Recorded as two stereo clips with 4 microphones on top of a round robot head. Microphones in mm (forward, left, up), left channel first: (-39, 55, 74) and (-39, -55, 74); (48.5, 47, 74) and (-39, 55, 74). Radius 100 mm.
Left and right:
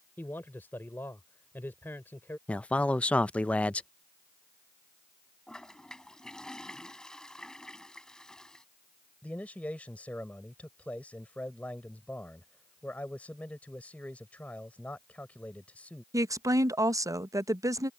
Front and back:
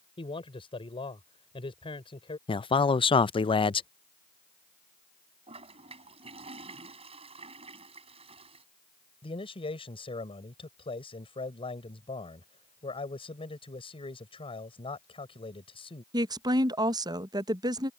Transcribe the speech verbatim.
He wanted to study law, and his parents encouraged... Now follow softly, lads. The initiation ceremony took place in Fred Langdon's barn, where I was submitted to a series of trials not calculated to suit. He explained also that the business...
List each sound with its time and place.
0.2 s a man speaking: 15° left
2.5 s a man speaking: 10° left
5.5 s a toilet flushing: 175° left
9.2 s a man speaking: 10° left
16.1 s a woman speaking: 150° right